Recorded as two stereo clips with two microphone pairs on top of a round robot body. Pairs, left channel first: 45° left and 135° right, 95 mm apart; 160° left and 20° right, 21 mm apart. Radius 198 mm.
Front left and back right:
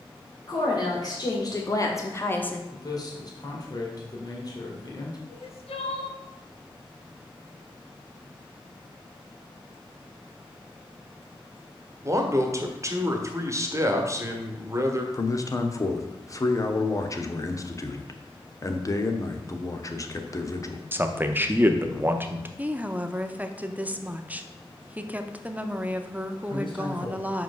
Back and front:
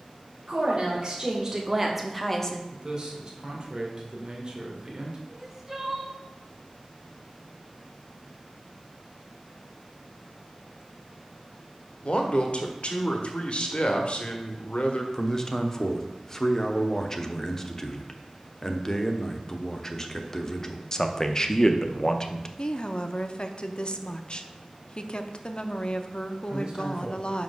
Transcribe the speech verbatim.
Coronel exchanged a glance with Hyacinth. This is contrary to the nature of the intimate. Longbill took two or three steps in rather... From this time forth, three-hour watches were instituted, and day and night the watchers kept their vigil. Something she had been wanting to. He, however, effected this much. He kept the memory of her who had gone alive.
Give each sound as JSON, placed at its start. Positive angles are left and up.
{"t": 0.5, "sound": "a woman speaking", "azimuth_deg": 10, "distance_m": 2.5}
{"t": 2.7, "sound": "a man speaking", "azimuth_deg": 15, "distance_m": 2.0}
{"t": 5.3, "sound": "crying", "azimuth_deg": 55, "distance_m": 0.7}
{"t": 12.0, "sound": "a man speaking", "azimuth_deg": 175, "distance_m": 1.4}
{"t": 15.1, "sound": "a man speaking", "azimuth_deg": 85, "distance_m": 1.3}
{"t": 20.9, "sound": "a man speaking", "azimuth_deg": -170, "distance_m": 1.0}
{"t": 22.6, "sound": "a woman speaking", "azimuth_deg": 160, "distance_m": 0.9}
{"t": 26.5, "sound": "a man speaking", "azimuth_deg": 25, "distance_m": 3.0}